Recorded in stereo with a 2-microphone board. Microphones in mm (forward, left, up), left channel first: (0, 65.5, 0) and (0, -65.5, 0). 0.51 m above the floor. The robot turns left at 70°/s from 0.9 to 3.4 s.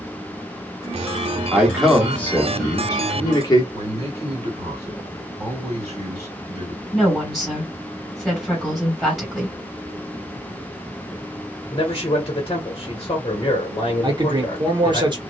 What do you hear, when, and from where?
1.5 s a man speaking: 155° right, 1.0 m; by 3.6 s 75° left, 1.0 m
3.7 s a man speaking: 45° right (ahead or behind), 1.8 m
6.9 s a woman speaking: centre (ahead or behind), 1.6 m
11.7 s a man speaking: 40° left (ahead or behind), 0.9 m
14.0 s a man speaking: 35° right (ahead or behind), 0.9 m